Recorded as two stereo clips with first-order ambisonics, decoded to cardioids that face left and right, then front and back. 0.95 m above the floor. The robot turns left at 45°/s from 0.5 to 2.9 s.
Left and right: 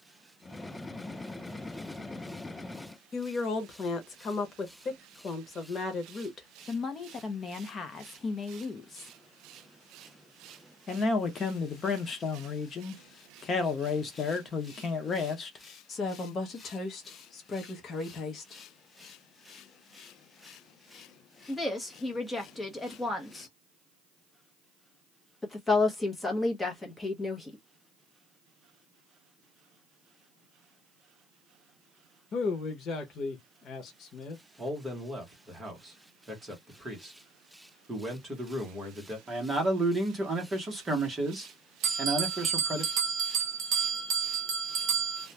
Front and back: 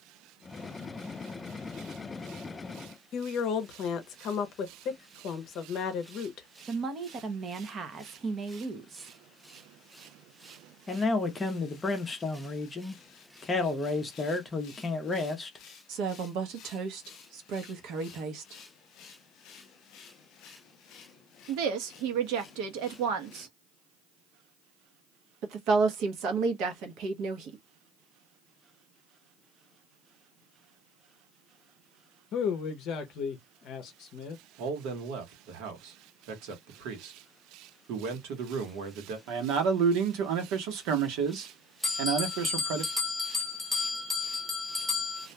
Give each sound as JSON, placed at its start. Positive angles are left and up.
{"t": 3.1, "sound": "a woman speaking", "azimuth_deg": 30, "distance_m": 0.7}
{"t": 6.7, "sound": "a woman speaking", "azimuth_deg": 135, "distance_m": 0.6}
{"t": 10.9, "sound": "a man speaking", "azimuth_deg": 55, "distance_m": 0.6}
{"t": 15.9, "sound": "a woman speaking", "azimuth_deg": 150, "distance_m": 0.8}
{"t": 21.5, "sound": "a woman speaking", "azimuth_deg": 170, "distance_m": 0.9}
{"t": 25.4, "sound": "a woman speaking", "azimuth_deg": 165, "distance_m": 0.9}
{"t": 32.3, "sound": "a man speaking", "azimuth_deg": 35, "distance_m": 0.6}
{"t": 34.6, "sound": "a man speaking", "azimuth_deg": -175, "distance_m": 1.1}
{"t": 39.3, "sound": "a man speaking", "azimuth_deg": -165, "distance_m": 1.0}
{"t": 41.8, "sound": "a bell", "azimuth_deg": -85, "distance_m": 0.6}